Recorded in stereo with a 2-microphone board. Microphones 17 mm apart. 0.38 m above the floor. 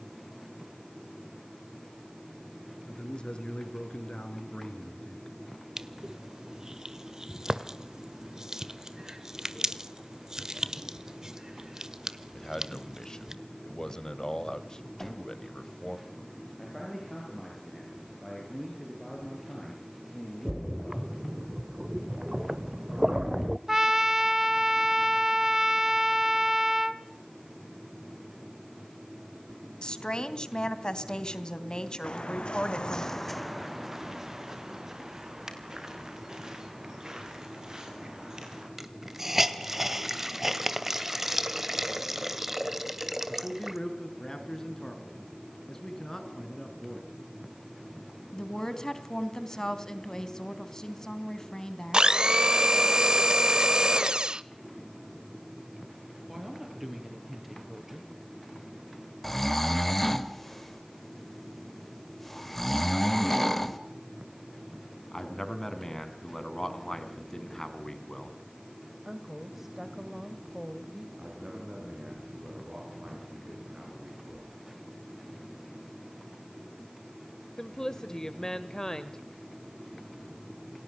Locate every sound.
2.9 s a man speaking: 75° left (ahead or behind), 4.5 m
5.8 s crushing: 35° right (ahead or behind), 1.5 m
12.3 s a man speaking: 40° left (ahead or behind), 2 m
15.0 s a whoosh: 10° left (ahead or behind), 3.5 m
16.6 s a man speaking: centre (ahead or behind), 7 m
20.4 s a splash: 35° right (ahead or behind), 0.6 m
23.7 s a trumpet: 20° right (ahead or behind), 1.5 m
29.8 s a woman speaking: 55° left (ahead or behind), 3 m
32.0 s footsteps: 70° left (ahead or behind), 1.6 m; by 38.7 s 40° right (ahead or behind), 9 m
38.8 s a hiss: 15° right (ahead or behind), 1.9 m
43.3 s a man speaking: 25° left (ahead or behind), 5 m
48.3 s a woman speaking: 25° left (ahead or behind), 2.5 m
51.9 s a blender: 50° right (ahead or behind), 0.8 m
56.3 s a woman speaking: 10° right (ahead or behind), 6.5 m
59.2 s snoring: 15° left (ahead or behind), 1.8 m
65.1 s a man speaking: 30° left (ahead or behind), 4.5 m
69.0 s a woman speaking: 25° right (ahead or behind), 1.9 m
71.2 s a man speaking: 75° right (ahead or behind), 5.5 m
77.6 s a woman speaking: 30° left (ahead or behind), 1.1 m